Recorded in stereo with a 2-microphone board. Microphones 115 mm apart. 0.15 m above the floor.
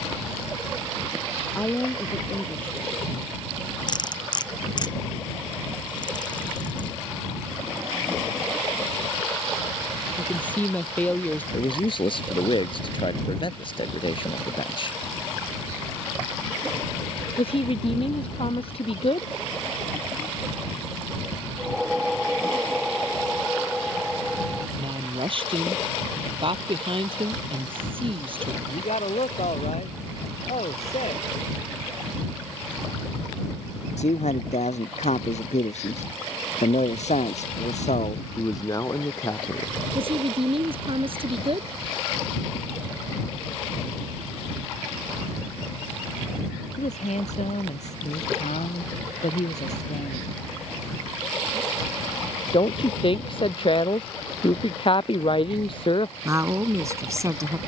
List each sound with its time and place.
1.6 s a woman speaking: 15° left (ahead or behind)
3.9 s cutlery clinking: 40° left (ahead or behind)
10.2 s a woman speaking: 15° left (ahead or behind)
11.5 s a man speaking: 50° left (ahead or behind)
17.4 s a woman speaking: 50° left (ahead or behind)
21.6 s a whoosh: centre (ahead or behind)
24.8 s a woman speaking: 50° right (ahead or behind)
28.7 s a man speaking: 70° left (ahead or behind)
34.0 s a man speaking: 80° left
38.4 s a man speaking: 30° left (ahead or behind)
40.0 s a woman speaking: 55° right (ahead or behind)
46.8 s a woman speaking: 80° left
52.5 s a woman speaking: 50° left (ahead or behind)
56.2 s a woman speaking: 30° right (ahead or behind)